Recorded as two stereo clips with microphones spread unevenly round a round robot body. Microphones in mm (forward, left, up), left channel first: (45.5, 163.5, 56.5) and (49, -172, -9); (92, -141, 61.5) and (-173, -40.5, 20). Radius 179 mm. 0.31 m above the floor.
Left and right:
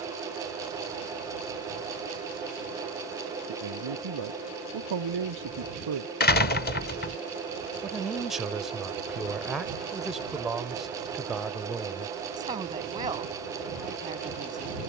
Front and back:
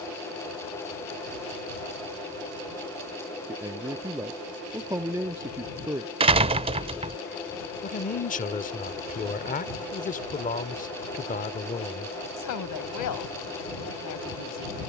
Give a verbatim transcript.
ehliyeti var. What convenience if you prefer? But an angel is not pure act if it belongs to God alone. So they will. That's their reason.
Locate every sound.
3.5 s a man speaking: 120° right
6.2 s a door slam: 145° left
7.8 s a man speaking: 40° right
12.4 s a woman speaking: 20° right